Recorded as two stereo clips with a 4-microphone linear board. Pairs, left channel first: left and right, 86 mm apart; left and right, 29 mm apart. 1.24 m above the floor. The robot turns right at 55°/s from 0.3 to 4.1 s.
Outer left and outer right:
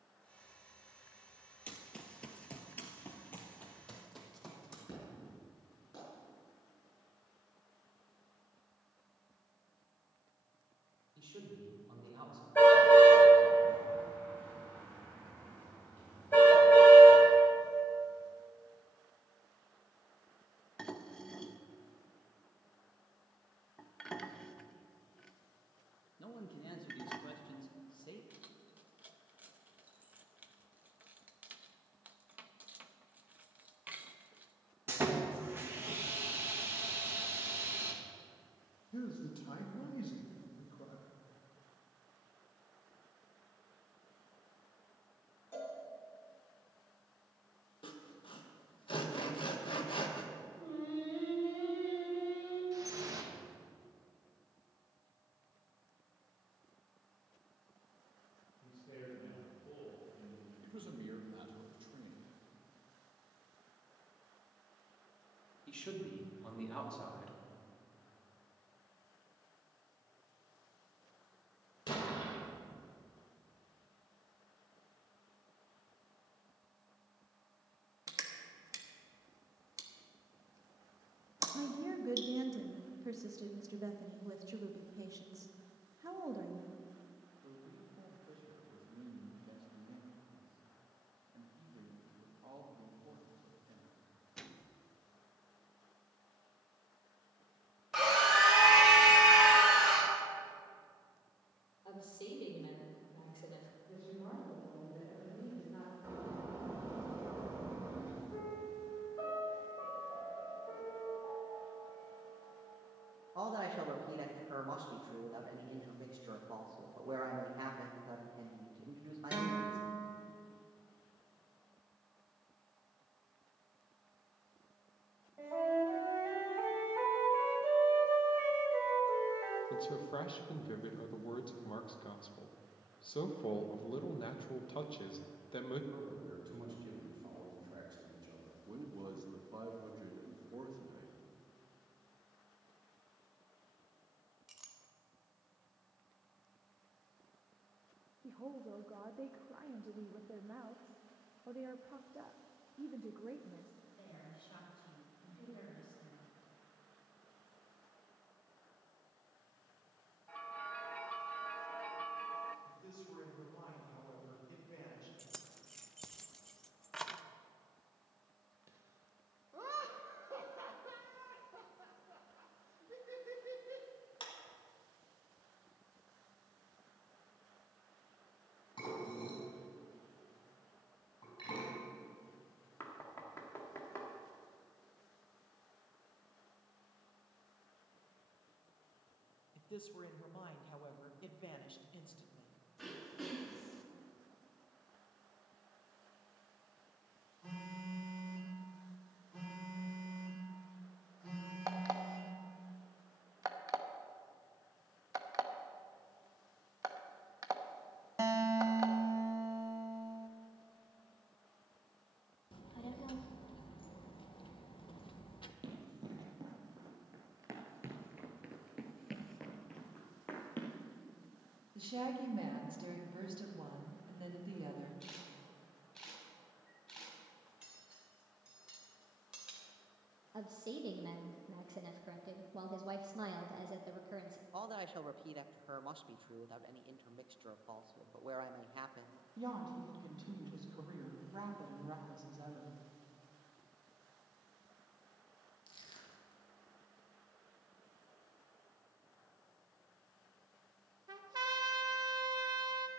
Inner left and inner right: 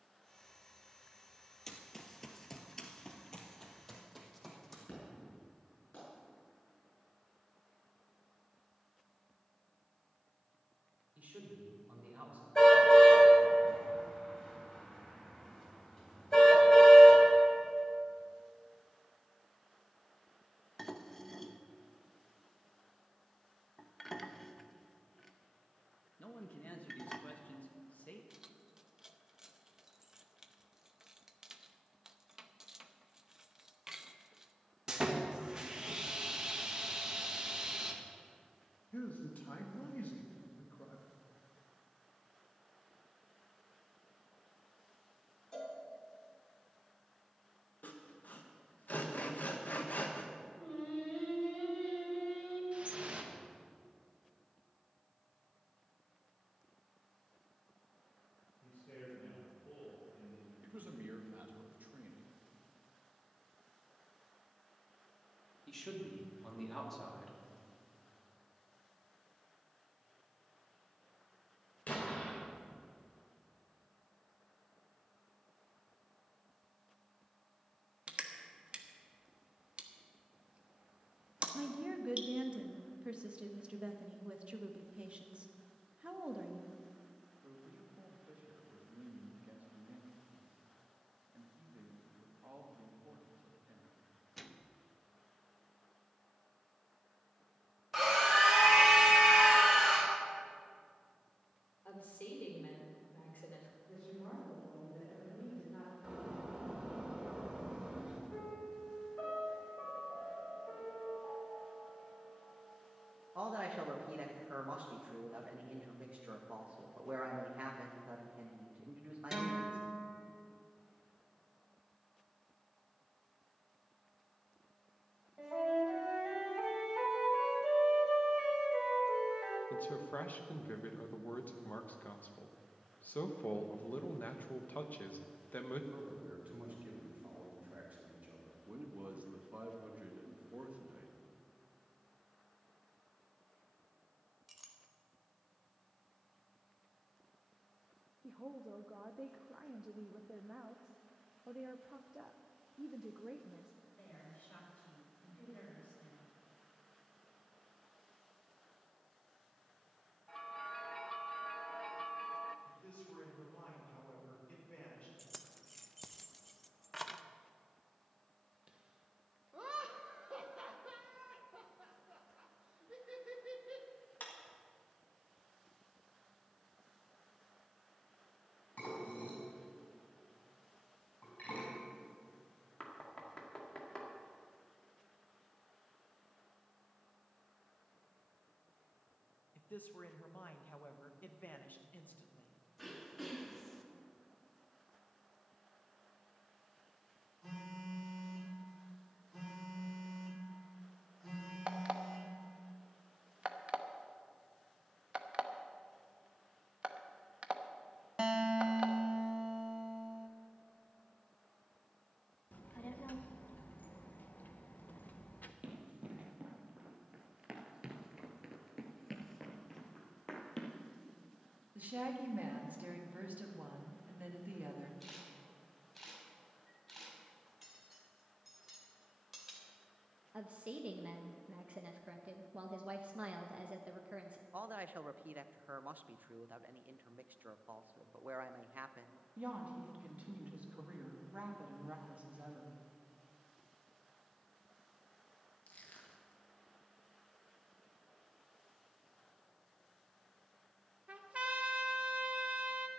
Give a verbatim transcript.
He should be on the outside. No one can answer these questions safely. Here's the type rising, I cried. He stared me full in the face. It was a mere matter of training. He should be on the outside. My dear good Danton, persisted Mister Bethany with cherubic patience. How old are you? The lethal bishop was leaning against the mantelpiece and heaving with all the importance of things. Of saving men from accident. It's remarkable that Eveline did not... All that I shall repeat, I concur, must be true without any intermixture of falsehood, but where I may happen, without intending it, to introduce my own reasons. But so fresh and vivid are the words of Mark's Gospel, so full of little natural touches that most... Perfect, there are too much human following the tracks of each other. When was the five hundred fourth night? Behold, O God, they cry unto thee with their mouths, for they are puffed up, even to greatness. There, Shakti, and hither, Vishnu. If this were in her mind, however, it vanished. If this were in her mind, however, it vanished instantly. The Shaggy Man stared first at one and then at the other. Of saving men, Maxineff corrected, while his wife smiled as at the recurrence. All that I shall repeat after her must be true without any intermixture of falsehood, but where I may happen... Beyond, he had continued his career, rapid and reckless as ever.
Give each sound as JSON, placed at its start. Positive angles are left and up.
{"t": 1.7, "sound": "running footsteps", "side_deg": 15, "distance_m": 2.0}
{"t": 4.9, "sound": "an explosion", "side_deg": 50, "distance_m": 6.0}
{"t": 11.2, "sound": "a man speaking", "side_deg": -65, "distance_m": 3.5}
{"t": 12.6, "sound": "a car horn", "side_deg": 25, "distance_m": 3.5}
{"t": 20.8, "sound": "dishes clattering", "side_deg": 5, "distance_m": 0.7}
{"t": 26.2, "sound": "a man speaking", "side_deg": 65, "distance_m": 1.4}
{"t": 28.3, "sound": "keys jangling", "side_deg": -20, "distance_m": 0.7}
{"t": 34.9, "sound": "sawing", "side_deg": -25, "distance_m": 1.4}
{"t": 38.9, "sound": "a man speaking", "side_deg": 80, "distance_m": 1.4}
{"t": 45.5, "sound": "a cowbell", "side_deg": 25, "distance_m": 3.0}
{"t": 47.8, "sound": "sawing", "side_deg": 80, "distance_m": 1.2}
{"t": 50.6, "sound": "singing", "side_deg": 30, "distance_m": 4.0}
{"t": 52.7, "sound": "dripping", "side_deg": -40, "distance_m": 1.4}
{"t": 58.6, "sound": "a man speaking", "side_deg": 55, "distance_m": 4.0}
{"t": 60.6, "sound": "a man speaking", "side_deg": -85, "distance_m": 1.6}
{"t": 65.7, "sound": "a man speaking", "side_deg": 10, "distance_m": 2.5}
{"t": 71.9, "sound": "an explosion", "side_deg": 60, "distance_m": 4.0}
{"t": 78.1, "sound": "crushing", "side_deg": -40, "distance_m": 1.2}
{"t": 81.5, "sound": "a woman speaking", "side_deg": -40, "distance_m": 1.3}
{"t": 87.4, "sound": "a man speaking", "side_deg": -80, "distance_m": 2.0}
{"t": 94.4, "sound": "a microwave", "side_deg": 10, "distance_m": 0.7}
{"t": 97.9, "sound": "a scream", "side_deg": -5, "distance_m": 4.5}
{"t": 101.8, "sound": "a woman speaking", "side_deg": 75, "distance_m": 3.0}
{"t": 103.9, "sound": "a woman speaking", "side_deg": 25, "distance_m": 4.0}
{"t": 106.0, "sound": "a door slam", "side_deg": -25, "distance_m": 3.0}
{"t": 108.3, "sound": "a piano", "side_deg": 50, "distance_m": 7.0}
{"t": 113.3, "sound": "a man speaking", "side_deg": -65, "distance_m": 1.3}
{"t": 119.3, "sound": "a guitar", "side_deg": -15, "distance_m": 2.5}
{"t": 125.4, "sound": "a flute", "side_deg": -25, "distance_m": 3.0}
{"t": 129.7, "sound": "a man speaking", "side_deg": 80, "distance_m": 1.1}
{"t": 135.9, "sound": "a man speaking", "side_deg": -65, "distance_m": 3.5}
{"t": 138.7, "sound": "a man speaking", "side_deg": -55, "distance_m": 1.5}
{"t": 144.5, "sound": "a clink", "side_deg": -5, "distance_m": 1.3}
{"t": 148.2, "sound": "a woman speaking", "side_deg": -25, "distance_m": 0.6}
{"t": 154.0, "sound": "a woman speaking", "side_deg": 65, "distance_m": 5.0}
{"t": 160.3, "sound": "a bell", "side_deg": 20, "distance_m": 0.7}
{"t": 162.7, "sound": "a man speaking", "side_deg": 50, "distance_m": 5.0}
{"t": 165.2, "sound": "keys jangling", "side_deg": 5, "distance_m": 0.6}
{"t": 168.7, "sound": "laughter", "side_deg": -35, "distance_m": 1.3}
{"t": 174.2, "sound": "a clap", "side_deg": 80, "distance_m": 1.8}
{"t": 178.8, "sound": "dishes clattering", "side_deg": 80, "distance_m": 4.5}
{"t": 182.8, "sound": "knocking", "side_deg": 30, "distance_m": 1.7}
{"t": 189.6, "sound": "a man speaking", "side_deg": 80, "distance_m": 0.9}
{"t": 192.8, "sound": "throat clearing", "side_deg": 0, "distance_m": 1.5}
{"t": 197.4, "sound": "a phone buzzing", "side_deg": 10, "distance_m": 4.0}
{"t": 201.7, "sound": "an alarm clock", "side_deg": -45, "distance_m": 0.8}
{"t": 208.2, "sound": "a guitar", "side_deg": -35, "distance_m": 0.9}
{"t": 212.5, "sound": "a child speaking", "side_deg": 80, "distance_m": 0.8}
{"t": 215.6, "sound": "running footsteps", "side_deg": -55, "distance_m": 2.5}
{"t": 221.8, "sound": "a woman speaking", "side_deg": -75, "distance_m": 1.5}
{"t": 225.0, "sound": "a camera shutter", "side_deg": 10, "distance_m": 6.5}
{"t": 227.5, "sound": "cutlery clinking", "side_deg": -10, "distance_m": 3.0}
{"t": 230.3, "sound": "a woman speaking", "side_deg": -55, "distance_m": 0.8}
{"t": 234.5, "sound": "a man speaking", "side_deg": -90, "distance_m": 0.5}
{"t": 239.4, "sound": "a woman speaking", "side_deg": -55, "distance_m": 2.0}
{"t": 245.7, "sound": "crushing", "side_deg": 70, "distance_m": 1.5}
{"t": 251.1, "sound": "a trumpet", "side_deg": -50, "distance_m": 1.1}